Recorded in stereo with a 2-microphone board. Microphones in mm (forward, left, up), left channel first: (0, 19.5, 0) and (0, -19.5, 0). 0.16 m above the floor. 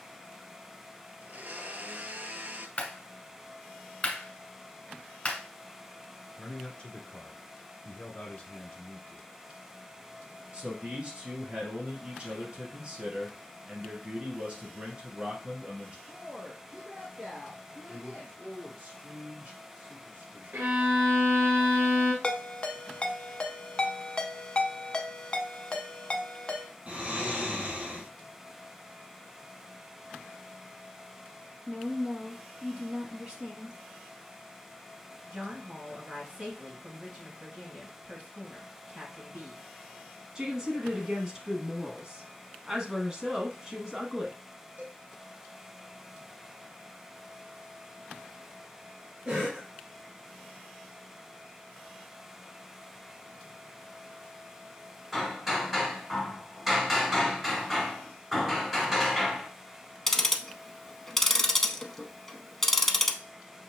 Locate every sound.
1.2 s a blender: 50° right (ahead or behind), 0.5 m
2.8 s a clap: 30° left (ahead or behind), 1.6 m
6.4 s a man speaking: 20° left (ahead or behind), 1.0 m
10.5 s a man speaking: 40° right (ahead or behind), 2.5 m
16.1 s a woman speaking: 50° right (ahead or behind), 2.5 m
17.9 s a man speaking: 50° right (ahead or behind), 2.0 m
20.5 s a violin: 60° right (ahead or behind), 1.4 m
22.2 s a ringtone: 25° left (ahead or behind), 0.6 m
26.9 s snoring: 40° right (ahead or behind), 2.5 m
31.7 s a woman speaking: 30° right (ahead or behind), 1.2 m
35.3 s a woman speaking: 50° right (ahead or behind), 2.5 m
40.4 s a woman speaking: 15° right (ahead or behind), 1.0 m
44.8 s a cowbell: 50° right (ahead or behind), 2.5 m
49.2 s a cough: 35° right (ahead or behind), 2 m
55.1 s hammering: 5° right (ahead or behind), 1.5 m
60.1 s ticking: 10° left (ahead or behind), 0.5 m